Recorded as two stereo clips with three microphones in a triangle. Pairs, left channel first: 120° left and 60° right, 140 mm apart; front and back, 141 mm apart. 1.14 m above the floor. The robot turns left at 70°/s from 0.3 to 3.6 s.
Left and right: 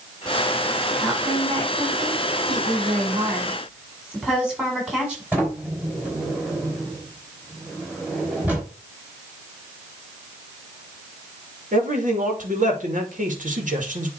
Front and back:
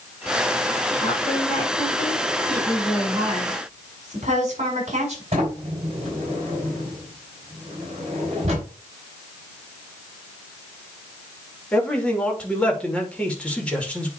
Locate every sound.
1.0 s a woman speaking: 35° left, 5 m; by 5.2 s 145° right, 5 m
5.3 s a sliding door: 140° right, 4 m
11.7 s a man speaking: 80° right, 2.5 m